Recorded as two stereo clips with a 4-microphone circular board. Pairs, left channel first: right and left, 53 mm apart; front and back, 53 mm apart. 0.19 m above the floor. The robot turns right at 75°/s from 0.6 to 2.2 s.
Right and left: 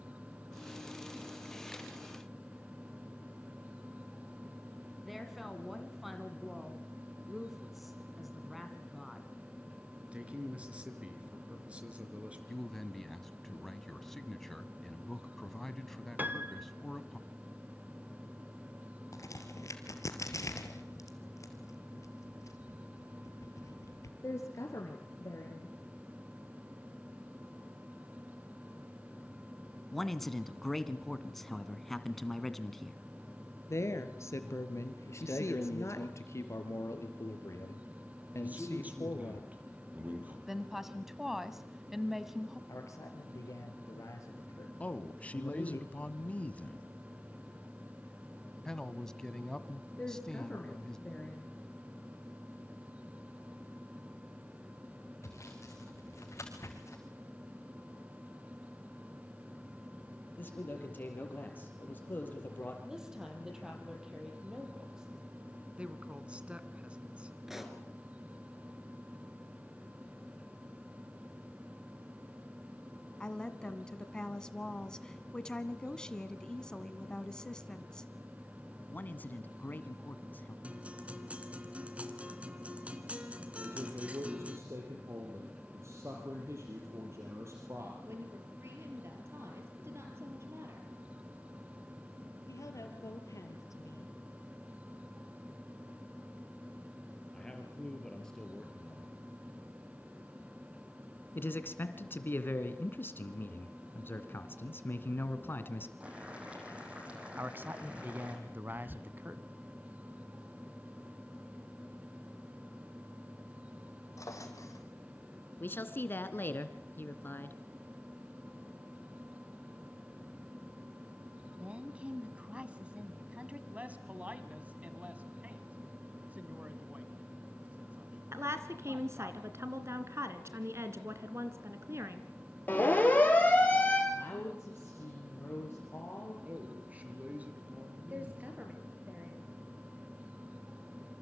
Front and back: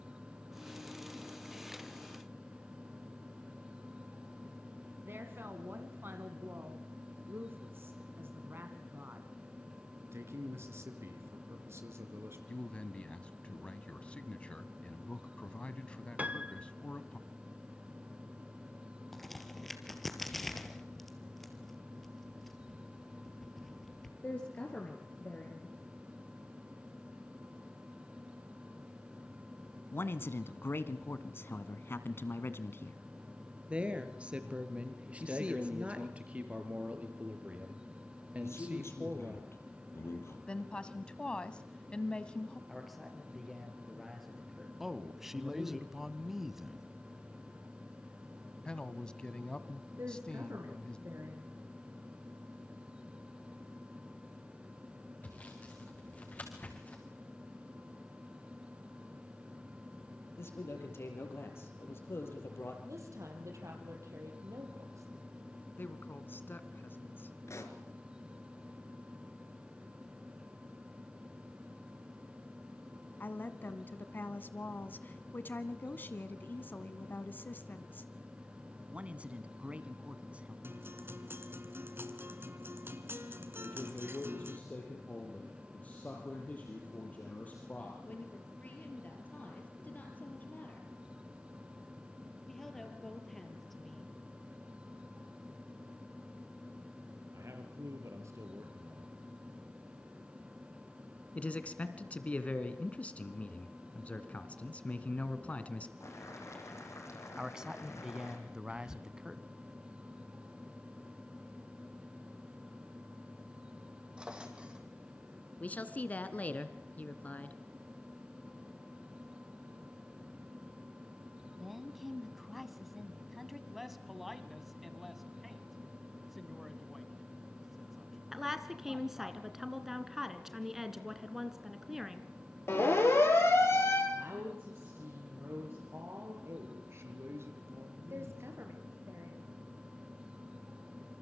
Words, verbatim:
There fell one final blow, ruthless as the wrath of God. Taking Mississippi for purposes of illustration. You will then be asked to write your signature in a book provided for that purpose or a pub. There's government therein. One incident of great importance, however, happened to my regiment here. There, said Bergman, you see, it's not to keep our moral equilibrium and see forward. Then pat him twice and make him hop. Our excitement began to rise at the curtain. Oh, she lays it upon me then. Pennell was getting up and steam from his. Therein. This window contained no glass. It was closed with a broad. This time the traveler carried no books. They were called steppe peasants. I led them to the palace walls, which I negotiated easily without assistance. One incident of great importance helped me. The neighbor is mistaken only, and suffering his youth for generous pride. When you were free and without ties, it did not so much matter. He held out both hands to me. I have a clue, but I'm still working on it. It is expected to be a very interesting meeting, observed Constance, making no reply to Miss. Our excitement began with the rise of the curtain. We shall see that later, he replied. Then came the crisis in the country. Less politeness and less paint, Signora Dueña said such. At last they came in sight of a tumbled-down cottage on the edge of what had once been a clearing. Clouds of steam rose all. Oh, she lays it upon me. There's government therein.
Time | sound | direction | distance
5.0 | a woman speaking | 175° left | 1.6 m
10.1 | a man speaking | 155° left | 3.5 m
12.5 | a man speaking | 15° right | 1.0 m
16.2 | a piano | 130° left | 1.1 m
19.1 | a crack | 85° right | 2.5 m
24.2 | a woman speaking | 55° right | 3.5 m
29.9 | a man speaking | 5° right | 1.5 m
33.7 | a woman speaking | 115° right | 3 m
35.1 | a man speaking | 115° right | 4.5 m
38.4 | a man speaking | 30° left | 6.5 m
40.5 | a woman speaking | 20° left | 1.2 m
42.7 | a man speaking | 90° right | 3.5 m
44.8 | a man speaking | 100° right | 1.2 m
48.6 | a man speaking | 30° right | 1.2 m
50.0 | a woman speaking | 160° right | 3.5 m
55.2 | sawing | 55° right | 5 m
60.4 | a man speaking | 35° right | 6 m
62.9 | a woman speaking | 170° left | 5.5 m
65.8 | a woman speaking | 30° left | 2 m
67.5 | a pop | 5° left | 3.5 m
73.2 | a woman speaking | 20° right | 1.3 m
78.9 | a man speaking | 125° right | 1.4 m
80.6 | a guitar | 150° left | 2.0 m
83.6 | a man speaking | 60° left | 5 m
88.0 | a woman speaking | 60° left | 4.5 m
92.5 | a woman speaking | 85° right | 5.5 m
97.3 | a man speaking | 165° right | 3 m
101.3 | a man speaking | 55° right | 2.5 m
106.0 | boiling | 25° left | 5 m
107.4 | a man speaking | 110° left | 1.3 m
108.7 | whispering | 140° left | 2 m
114.2 | a drawer | 105° right | 4 m
115.6 | a woman speaking | 50° right | 1.9 m
121.6 | a woman speaking | 100° left | 1.5 m
123.7 | a man speaking | 95° left | 1.3 m
128.3 | a woman speaking | 100° left | 2.5 m
132.7 | a siren | 35° right | 6 m
134.1 | a woman speaking | 135° right | 5 m
136.4 | a man speaking | 150° left | 3.5 m
138.1 | a woman speaking | 150° left | 4.5 m